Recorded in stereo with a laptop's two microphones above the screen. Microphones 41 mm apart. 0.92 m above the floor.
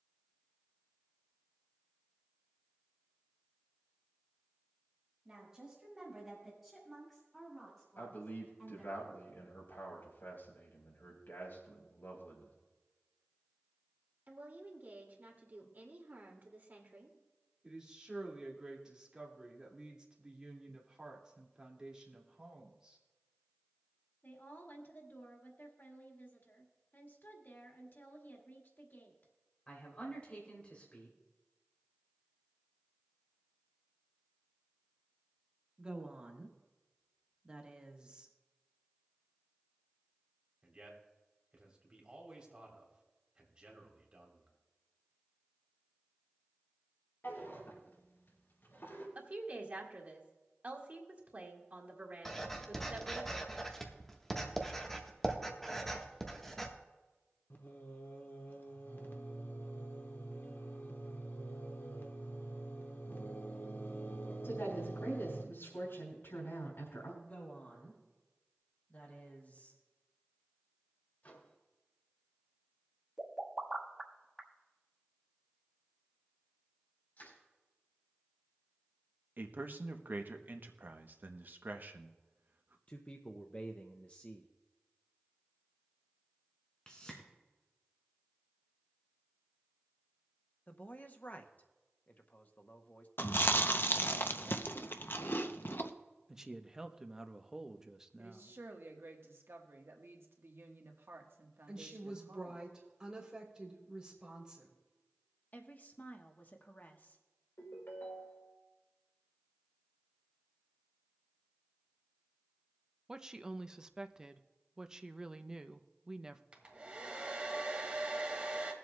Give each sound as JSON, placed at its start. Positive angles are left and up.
{"t": 5.2, "sound": "a woman speaking", "side_deg": -15, "distance_m": 6.0}
{"t": 8.0, "sound": "a man speaking", "side_deg": 60, "distance_m": 4.5}
{"t": 14.3, "sound": "a woman speaking", "side_deg": -45, "distance_m": 2.5}
{"t": 17.6, "sound": "a woman speaking", "side_deg": -20, "distance_m": 2.0}
{"t": 24.2, "sound": "a woman speaking", "side_deg": 60, "distance_m": 1.8}
{"t": 29.7, "sound": "a man speaking", "side_deg": 30, "distance_m": 3.0}
{"t": 35.8, "sound": "a woman speaking", "side_deg": -25, "distance_m": 1.1}
{"t": 40.6, "sound": "a man speaking", "side_deg": -25, "distance_m": 3.0}
{"t": 47.2, "sound": "a drawer", "side_deg": 70, "distance_m": 4.0}
{"t": 49.1, "sound": "a woman speaking", "side_deg": -45, "distance_m": 1.7}
{"t": 52.2, "sound": "writing", "side_deg": 10, "distance_m": 1.4}
{"t": 57.5, "sound": "singing", "side_deg": 55, "distance_m": 0.8}
{"t": 64.4, "sound": "a woman speaking", "side_deg": 75, "distance_m": 4.0}
{"t": 67.2, "sound": "a woman speaking", "side_deg": 35, "distance_m": 5.5}
{"t": 71.2, "sound": "a microwave", "side_deg": 50, "distance_m": 1.7}
{"t": 73.2, "sound": "a pop", "side_deg": -10, "distance_m": 1.1}
{"t": 77.2, "sound": "crushing", "side_deg": 45, "distance_m": 4.0}
{"t": 79.4, "sound": "a man speaking", "side_deg": -50, "distance_m": 0.9}
{"t": 82.9, "sound": "a man speaking", "side_deg": 30, "distance_m": 0.6}
{"t": 86.9, "sound": "a whoosh", "side_deg": 20, "distance_m": 2.5}
{"t": 90.7, "sound": "a man speaking", "side_deg": 45, "distance_m": 0.8}
{"t": 93.2, "sound": "chewing", "side_deg": 60, "distance_m": 0.6}
{"t": 96.3, "sound": "a man speaking", "side_deg": -15, "distance_m": 0.8}
{"t": 98.2, "sound": "a woman speaking", "side_deg": -80, "distance_m": 1.4}
{"t": 101.7, "sound": "a woman speaking", "side_deg": -20, "distance_m": 3.5}
{"t": 105.5, "sound": "a woman speaking", "side_deg": 45, "distance_m": 1.0}
{"t": 107.6, "sound": "a ringtone", "side_deg": 85, "distance_m": 1.8}
{"t": 113.1, "sound": "a woman speaking", "side_deg": -15, "distance_m": 0.5}
{"t": 116.5, "sound": "a hair dryer", "side_deg": -30, "distance_m": 1.5}